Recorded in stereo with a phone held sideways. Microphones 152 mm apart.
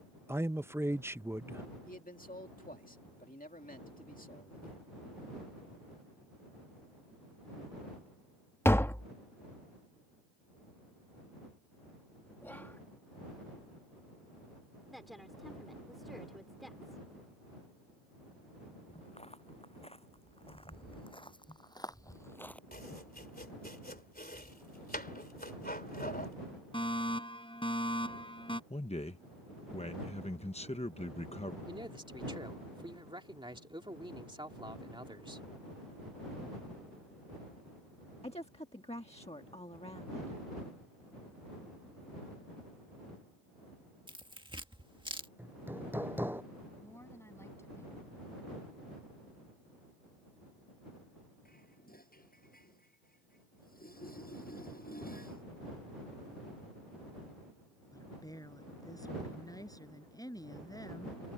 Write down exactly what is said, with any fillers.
I am afraid she would. He had been sold twice, but he never meant it to be sold. That generous temperament was stirred to its depths. One day, when, having considerably recovered... You know this to be true, for you have recognized overweening self-love in others. I just cut the grass short all around. More than I like to do. A bear like this would be nicer than any of them.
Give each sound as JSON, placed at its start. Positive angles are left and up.
{"t": 0.3, "sound": "a man speaking", "side_deg": -15}
{"t": 1.9, "sound": "a man speaking", "side_deg": 65}
{"t": 8.7, "sound": "tapping", "side_deg": 15}
{"t": 12.4, "sound": "whispering", "side_deg": 15}
{"t": 14.9, "sound": "a woman speaking", "side_deg": 0}
{"t": 18.9, "sound": "footsteps", "side_deg": 45}
{"t": 22.7, "sound": "chopping", "side_deg": 85}
{"t": 26.7, "sound": "a fire alarm", "side_deg": 35}
{"t": 28.7, "sound": "a man speaking", "side_deg": 45}
{"t": 31.7, "sound": "a man speaking", "side_deg": -35}
{"t": 38.2, "sound": "a woman speaking", "side_deg": 40}
{"t": 44.1, "sound": "tearing paper", "side_deg": -30}
{"t": 45.4, "sound": "hammering", "side_deg": -15}
{"t": 46.8, "sound": "a woman speaking", "side_deg": 15}
{"t": 51.5, "sound": "dishes clattering", "side_deg": 75}
{"t": 57.9, "sound": "a woman speaking", "side_deg": 25}